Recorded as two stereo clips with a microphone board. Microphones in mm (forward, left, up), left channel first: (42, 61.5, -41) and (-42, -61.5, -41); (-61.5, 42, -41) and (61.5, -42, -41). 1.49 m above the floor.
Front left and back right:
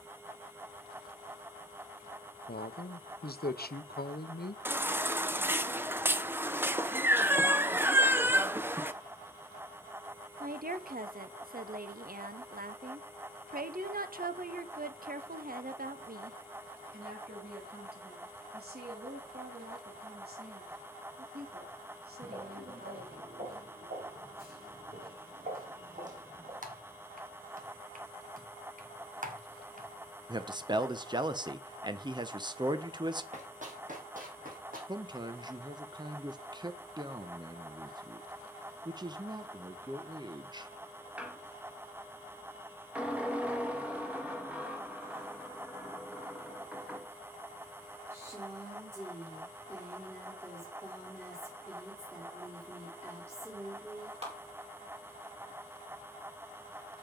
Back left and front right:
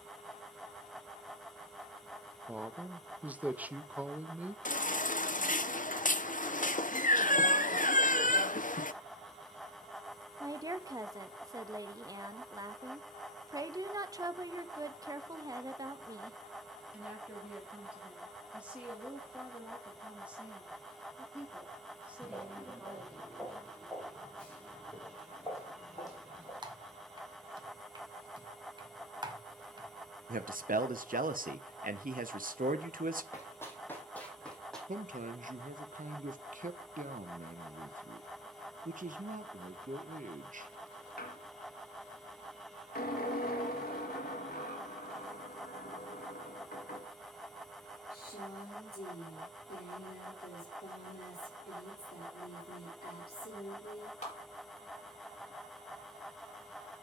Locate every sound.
2.5 s a man speaking: 45° left, 0.6 m
4.7 s a baby crying: 160° left, 0.5 m
10.4 s a woman speaking: 100° right, 0.8 m
16.9 s a woman speaking: 115° right, 3 m
22.2 s footsteps: 120° right, 6.5 m; by 26.5 s 160° right, 3 m
26.6 s typing on a keyboard: 95° right, 1.5 m
30.3 s a man speaking: 60° right, 0.8 m
33.3 s running footsteps: 145° right, 2.5 m; by 34.8 s 130° right, 3 m
34.9 s a man speaking: 65° right, 0.9 m
41.2 s a squeak: 155° left, 1.3 m
48.1 s a woman speaking: 160° left, 3 m
54.2 s a clap: 170° right, 4.5 m